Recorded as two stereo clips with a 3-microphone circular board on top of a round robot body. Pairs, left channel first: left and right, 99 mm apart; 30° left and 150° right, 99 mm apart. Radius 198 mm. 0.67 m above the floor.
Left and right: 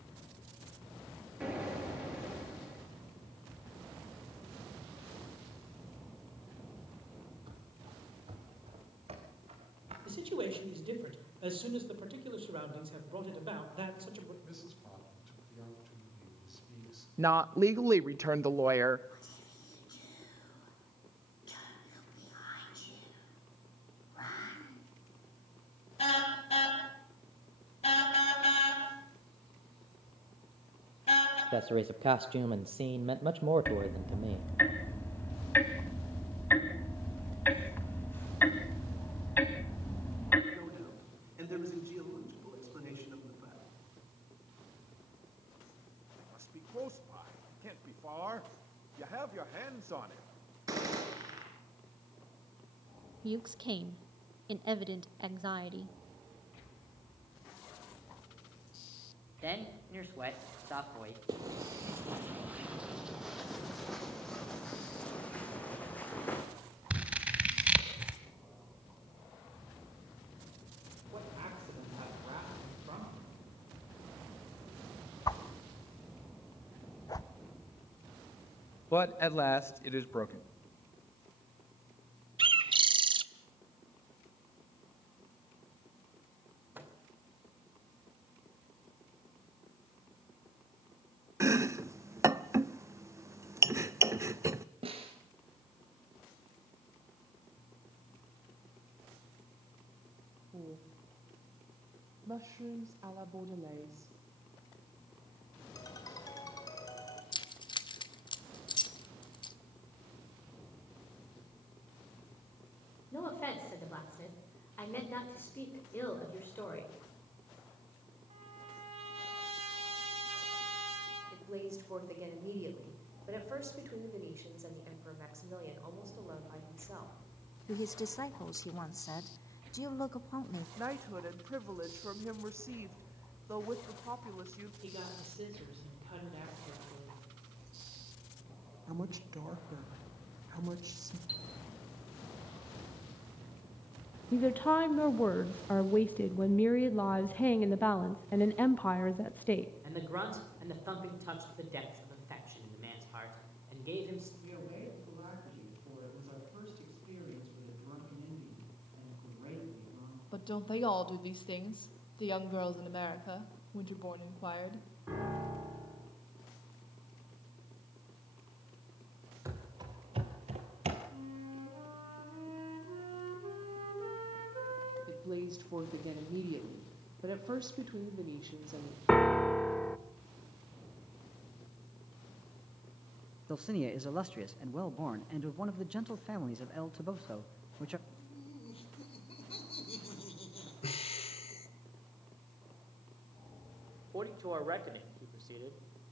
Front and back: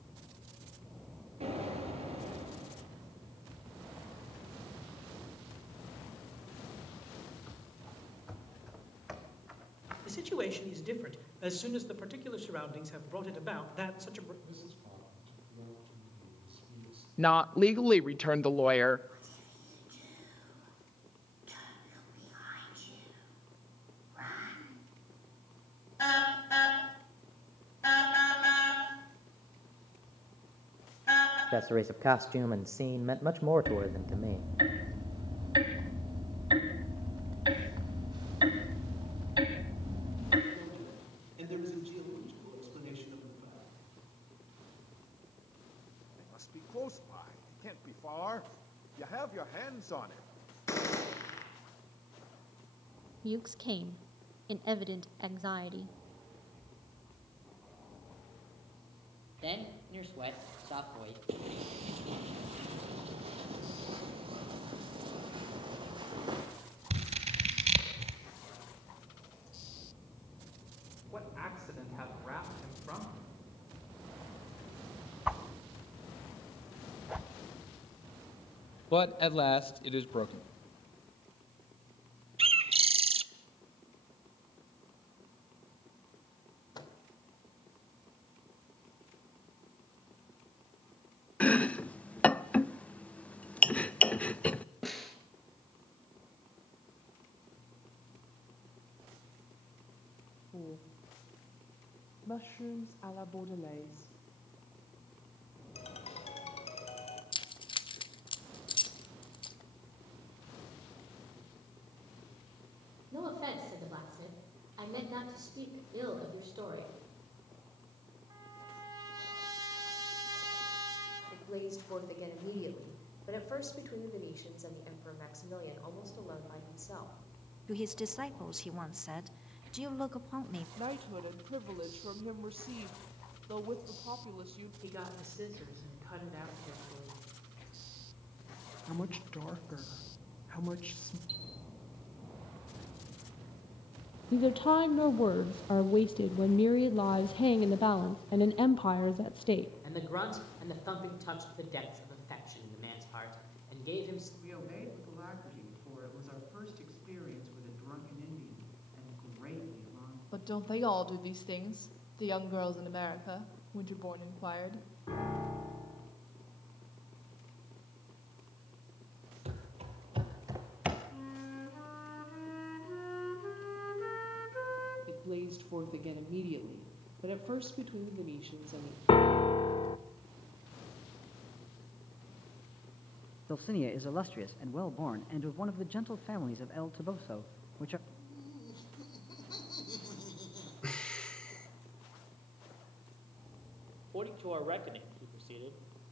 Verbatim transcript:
The situation is different as soon as the particular surroundings have brought it about that such a... Missus Pott took the opportunity to speak. Not legally, returned the lawyer. Accessories of costume and scene meant much more to her than to me. And there is a geological explanation of the fact. It must be close by. It can't be far. You have your hands on it. Mewks came, in evident anxiety. Then, in your sweat, soft voice. What accident hath wrapped him from him? But at last it is broken. Mushrooms à la Bordelaise. No offense, said the blacksmith. I meant not to speak ill of your story. It blazed forth again immediately, but at first between the Venetians and the Emperor Maximilian, almost alone by himself. To his disciples, he once said, "Do you look upon me? Knighthood and privilege from him received, though with the populace you..." He got the scissors and cut it out carefully. How much darker? How much... Neither time nor words are wasted when myriad lives hang in the balance and an empire is at stake. And the grunt and the thumping touched the depths of affection in the man's heart and gave him... We obeyed with alacrity, for it was our first experience with a drunken Indian, and greatly wrong. But don't they all do these things? The young girls in America, Winterbourne inquired. It blazed forth again immediately, but at first between the Venetians and the... Dulcinea is illustrious and well-born, and of one of the gentle families of El Toboso, which are... According to our reckoning, he proceeded,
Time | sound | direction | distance
1.4 | an explosion | 165° right | 7.5 m
7.5 | running footsteps | 45° right | 1.6 m
10.1 | a man speaking | 65° right | 3.5 m
14.4 | a man speaking | 175° right | 6 m
17.2 | a woman speaking | 45° right | 0.6 m
19.1 | whispering | 135° left | 4.5 m
26.0 | a car horn | 95° left | 7.5 m
31.5 | a man speaking | 90° right | 0.8 m
33.6 | ticking | 155° left | 0.6 m
40.5 | a man speaking | 155° right | 8.5 m
46.2 | a man speaking | 30° right | 1.5 m
50.7 | a gunshot | 35° right | 3.5 m
53.2 | a woman speaking | 115° right | 1.0 m
59.4 | a man speaking | 160° right | 3 m
61.3 | footsteps | 140° right | 1.4 m
66.9 | scissors | 165° right | 1.1 m
71.1 | a man speaking | 60° right | 4.5 m
75.3 | a whoosh | 130° left | 1.1 m
78.9 | a man speaking | 30° left | 0.9 m
82.4 | a bird | 125° right | 0.6 m
86.8 | a microwave | 20° right | 2.5 m
91.4 | chopping | 45° right | 0.8 m
94.8 | a snare drum | 60° right | 2 m
100.5 | a woman speaking | 35° right | 1.4 m
105.8 | a ringtone | 35° left | 2.0 m
107.3 | keys jangling | 55° left | 1.1 m
113.1 | a woman speaking | 160° left | 4 m
118.3 | a trumpet | 100° right | 5 m
121.3 | a woman speaking | 30° right | 4 m
127.7 | a woman speaking | 125° left | 1.1 m
130.8 | a woman speaking | 150° right | 1.6 m
134.8 | a woman speaking | 85° right | 3.5 m
138.9 | a woman speaking | 45° right | 1.9 m
141.3 | a chime | 170° right | 4 m
144.3 | a woman speaking | 20° left | 0.8 m
149.8 | a man speaking | 25° right | 3.5 m
154.4 | a woman speaking | 70° right | 8 m
160.3 | a woman speaking | 65° left | 1.6 m
165.1 | a piano | 20° right | 9 m
169.4 | running footsteps | 150° right | 1.8 m
171.1 | a flute | 60° right | 3 m
175.1 | a woman speaking | 130° right | 1.6 m
179.1 | a piano | 10° left | 0.7 m
183.5 | a man speaking | 20° right | 1.0 m
188.1 | laughter | 75° left | 3.5 m
190.8 | breathing | 110° left | 1.0 m
194.1 | a man speaking | 140° right | 2.5 m